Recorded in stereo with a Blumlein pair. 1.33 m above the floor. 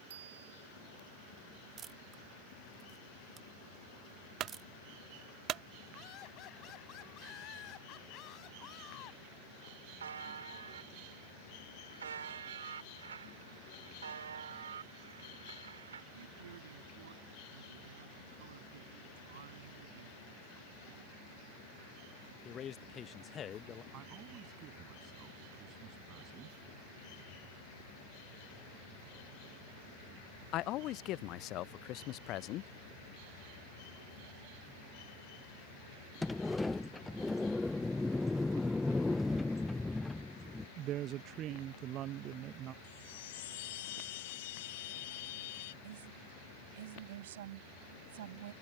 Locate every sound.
0.1 s a bicycle bell: 60° right
1.8 s a camera shutter: 25° right
4.4 s a clunk: 35° right
5.9 s laughter: 35° left
10.0 s a buzzer: 65° right
16.1 s a man speaking: 60° right
22.4 s a man speaking: 25° left
23.9 s a man speaking: 35° right
30.5 s a man speaking: 35° left
36.2 s a sliding door: 5° left
40.8 s a woman speaking: 35° right
42.8 s a chime: 55° left
45.8 s a woman speaking: 55° right